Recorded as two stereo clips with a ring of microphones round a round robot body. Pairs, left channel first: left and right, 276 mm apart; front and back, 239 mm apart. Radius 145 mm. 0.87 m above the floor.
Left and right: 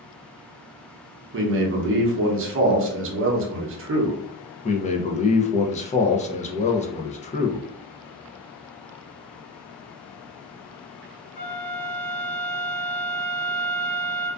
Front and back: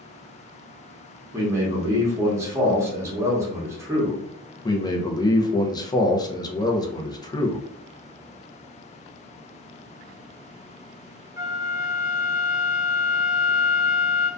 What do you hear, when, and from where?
1.3 s a man speaking: 105° right, 0.7 m
4.6 s a man speaking: 55° left, 0.5 m
11.4 s a flute: 100° left, 1.2 m